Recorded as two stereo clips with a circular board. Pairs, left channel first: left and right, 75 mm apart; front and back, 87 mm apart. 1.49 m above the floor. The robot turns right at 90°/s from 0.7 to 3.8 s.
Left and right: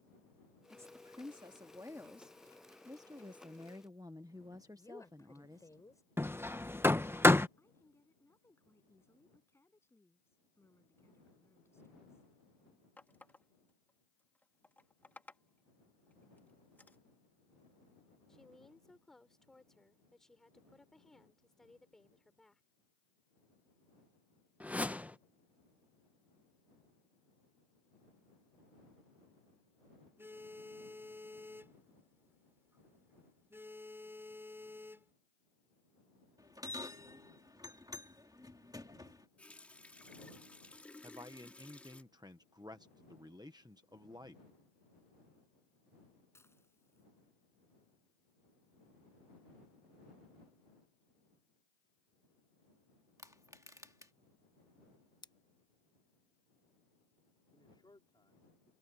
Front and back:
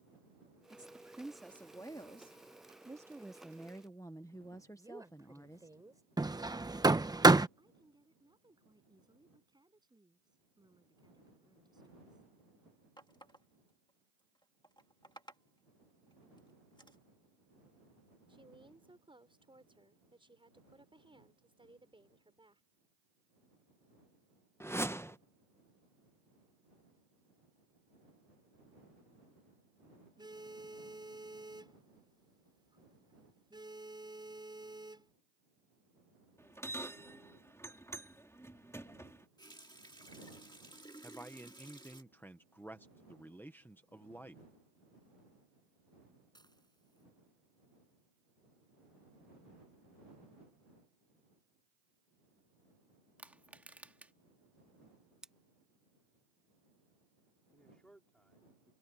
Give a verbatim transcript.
It's the Princess of Wales. Mister Whistler married a woman who was herself an artist. I can get it melted quite easily with cabbage leaves, murmured the caterpillar in distress. She leaned so close towards her that she had to put up a hand to steady the babe at her back. Have I in anything transgressed the relations of life? In a short time, the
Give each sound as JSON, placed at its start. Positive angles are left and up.
{"t": 0.7, "sound": "a woman speaking", "azimuth_deg": -150}
{"t": 2.9, "sound": "a woman speaking", "azimuth_deg": -135}
{"t": 4.8, "sound": "a woman speaking", "azimuth_deg": 135}
{"t": 6.2, "sound": "hammering", "azimuth_deg": -145}
{"t": 7.6, "sound": "a woman speaking", "azimuth_deg": 145}
{"t": 13.0, "sound": "a running tap", "azimuth_deg": 25}
{"t": 18.3, "sound": "a woman speaking", "azimuth_deg": 175}
{"t": 24.6, "sound": "a whoosh", "azimuth_deg": -30}
{"t": 30.2, "sound": "a phone buzzing", "azimuth_deg": -150}
{"t": 36.4, "sound": "a bell", "azimuth_deg": -55}
{"t": 39.4, "sound": "a running tap", "azimuth_deg": 20}
{"t": 41.0, "sound": "a man speaking", "azimuth_deg": -65}
{"t": 46.4, "sound": "dishes clattering", "azimuth_deg": 35}
{"t": 53.2, "sound": "crushing", "azimuth_deg": -110}
{"t": 55.2, "sound": "scissors", "azimuth_deg": 100}
{"t": 57.5, "sound": "a man speaking", "azimuth_deg": 80}